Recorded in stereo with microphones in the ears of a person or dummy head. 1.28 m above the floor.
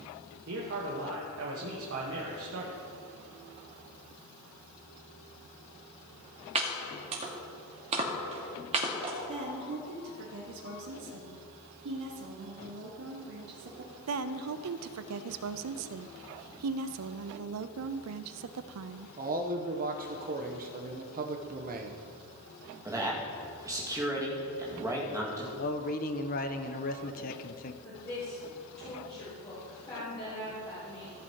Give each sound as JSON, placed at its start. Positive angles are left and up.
{"t": 0.5, "sound": "a man speaking", "side_deg": -65, "distance_m": 1.3}
{"t": 6.5, "sound": "chopping", "side_deg": -35, "distance_m": 1.5}
{"t": 9.3, "sound": "a woman speaking", "side_deg": -65, "distance_m": 1.5}
{"t": 14.1, "sound": "a woman speaking", "side_deg": -80, "distance_m": 0.5}
{"t": 19.2, "sound": "a man speaking", "side_deg": -45, "distance_m": 0.8}
{"t": 22.9, "sound": "a man speaking", "side_deg": -15, "distance_m": 1.9}
{"t": 25.6, "sound": "a man speaking", "side_deg": 35, "distance_m": 0.6}
{"t": 27.8, "sound": "a woman speaking", "side_deg": 25, "distance_m": 3.5}